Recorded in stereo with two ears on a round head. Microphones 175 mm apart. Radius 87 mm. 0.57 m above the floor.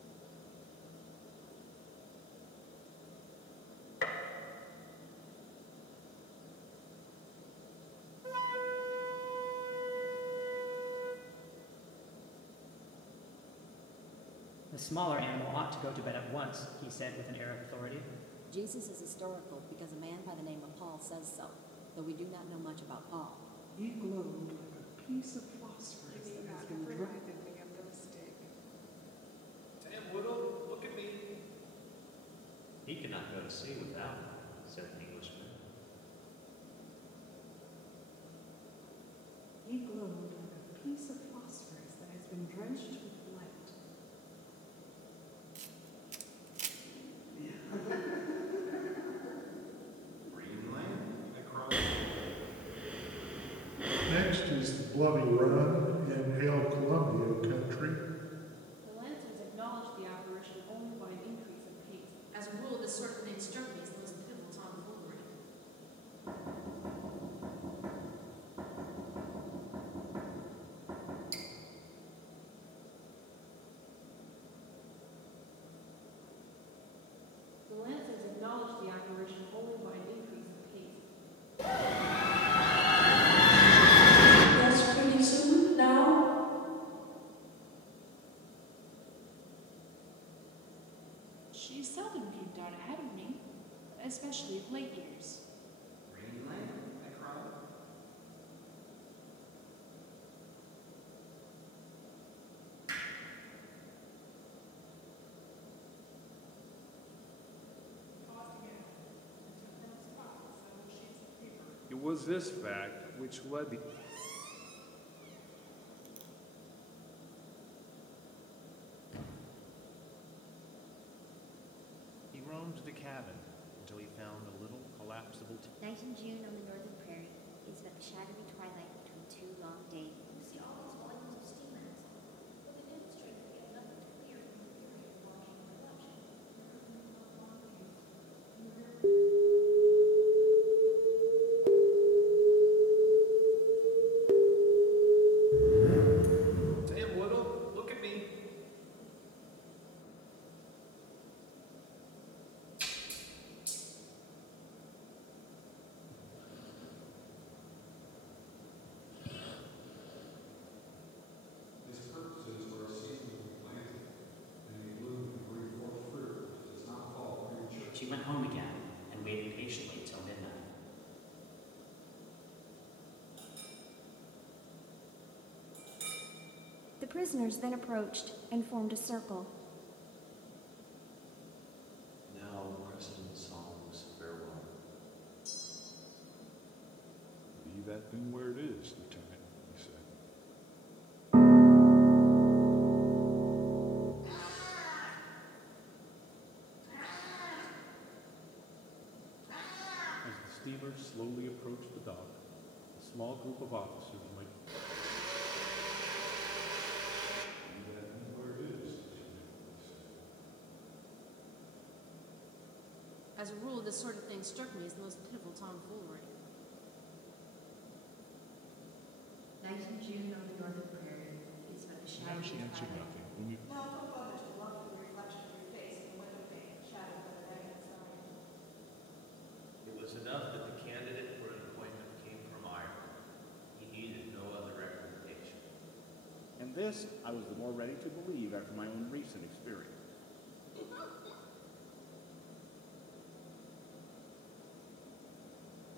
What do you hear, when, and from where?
4.0 s a gunshot: 50° left (ahead or behind), 1.7 m
8.2 s a flute: 20° right (ahead or behind), 0.5 m
14.7 s a man speaking: 20° left (ahead or behind), 0.7 m
18.5 s a woman speaking: 25° right (ahead or behind), 0.7 m
23.8 s a woman speaking: 10° right (ahead or behind), 1.0 m
26.1 s a woman speaking: 5° left (ahead or behind), 1.8 m
29.8 s a man speaking: 50° left (ahead or behind), 3 m
32.9 s a man speaking: 35° left (ahead or behind), 2 m
39.6 s a woman speaking: 15° left (ahead or behind), 1.5 m
45.5 s a camera shutter: 40° right (ahead or behind), 0.8 m
46.9 s laughter: 35° left (ahead or behind), 1.3 m
50.3 s a man speaking: 80° right, 5.5 m
51.7 s breathing: 5° right (ahead or behind), 1.0 m
54.1 s a man speaking: 65° right (ahead or behind), 3.5 m
58.9 s a woman speaking: 30° right (ahead or behind), 1.4 m
62.3 s a woman speaking: 50° right (ahead or behind), 4.5 m
66.3 s knocking: 20° right (ahead or behind), 5.5 m
71.3 s dripping: 30° right (ahead or behind), 1.7 m
77.7 s a woman speaking: 55° right (ahead or behind), 1.5 m
81.6 s a scream: 35° left (ahead or behind), 2 m
84.5 s a woman speaking: 70° left (ahead or behind), 4.5 m
91.5 s a woman speaking: 30° right (ahead or behind), 1.1 m
96.1 s a man speaking: 70° right (ahead or behind), 4 m
102.9 s hammering: 25° right (ahead or behind), 5.5 m
108.1 s a woman speaking: 65° left (ahead or behind), 5.5 m
111.9 s a man speaking: centre (ahead or behind), 0.7 m
113.9 s a squeak: 25° right (ahead or behind), 1.1 m
119.1 s a thud: 75° left (ahead or behind), 2 m
122.3 s a man speaking: centre (ahead or behind), 0.7 m
125.8 s a woman speaking: 40° right (ahead or behind), 0.9 m
130.3 s a woman speaking: 65° left (ahead or behind), 4.5 m
136.6 s a woman speaking: 60° left (ahead or behind), 4 m
139.0 s an alarm: 35° right (ahead or behind), 0.6 m
145.5 s a zipper: 80° left, 4 m
146.9 s a man speaking: 60° right (ahead or behind), 2 m
152.8 s a splash: 10° right (ahead or behind), 3.5 m
156.1 s breathing: 40° left (ahead or behind), 0.9 m
161.9 s a man speaking: 30° left (ahead or behind), 6.5 m
167.9 s a man speaking: 45° left (ahead or behind), 3 m
173.4 s a clink: 30° right (ahead or behind), 4.5 m
177.0 s a woman speaking: 10° right (ahead or behind), 0.6 m
182.3 s a man speaking: 5° right (ahead or behind), 3.5 m
185.4 s a bell: 80° left, 5 m
187.6 s a man speaking: 5° right (ahead or behind), 0.7 m
191.3 s a piano: 30° right (ahead or behind), 0.8 m
194.2 s a cat meowing: 25° left (ahead or behind), 2.5 m
200.2 s a man speaking: 20° left (ahead or behind), 0.7 m
204.7 s a blender: 20° right (ahead or behind), 1.2 m
207.6 s a man speaking: 80° right, 4.5 m
213.4 s a woman speaking: 20° right (ahead or behind), 0.7 m
219.6 s a woman speaking: 70° right (ahead or behind), 3.5 m
222.2 s a man speaking: 30° right (ahead or behind), 0.6 m
223.7 s a woman speaking: 25° left (ahead or behind), 6 m
229.8 s a man speaking: 55° right (ahead or behind), 4 m
236.6 s a man speaking: 20° left (ahead or behind), 0.6 m
240.8 s a giggle: 55° left (ahead or behind), 1.2 m